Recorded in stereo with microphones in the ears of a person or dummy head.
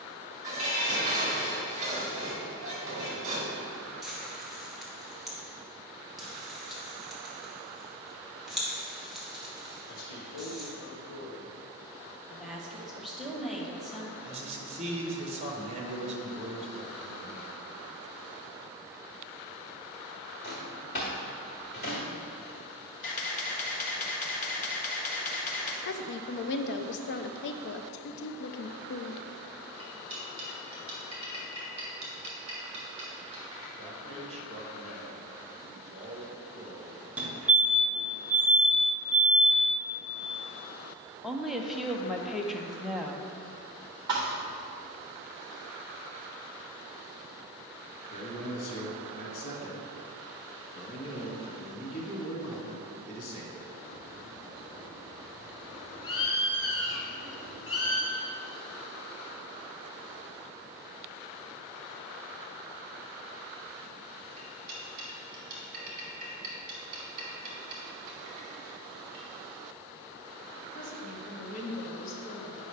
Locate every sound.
0.4 s dishes clattering: 35° right (ahead or behind), 2 m
4.0 s frying: centre (ahead or behind), 1.5 m
9.9 s a man speaking: 80° left, 1.1 m
12.3 s a woman speaking: centre (ahead or behind), 1.2 m
14.2 s a man speaking: 30° right (ahead or behind), 1.3 m
20.4 s a drawer: 30° left (ahead or behind), 1.2 m
23.0 s a camera shutter: 40° left (ahead or behind), 1.1 m
25.8 s a woman speaking: 55° left (ahead or behind), 0.5 m
29.8 s cutlery clinking: 25° right (ahead or behind), 2.5 m
33.8 s a man speaking: 30° right (ahead or behind), 1.8 m
37.2 s a fire alarm: 5° right (ahead or behind), 1.5 m
41.2 s a woman speaking: 5° left (ahead or behind), 0.5 m
44.1 s a thud: 20° right (ahead or behind), 0.8 m
48.1 s a man speaking: 75° left (ahead or behind), 2 m
53.8 s a bird: 25° left (ahead or behind), 1.6 m
64.4 s cutlery clinking: 40° right (ahead or behind), 2 m
70.7 s a woman speaking: 40° left (ahead or behind), 1.6 m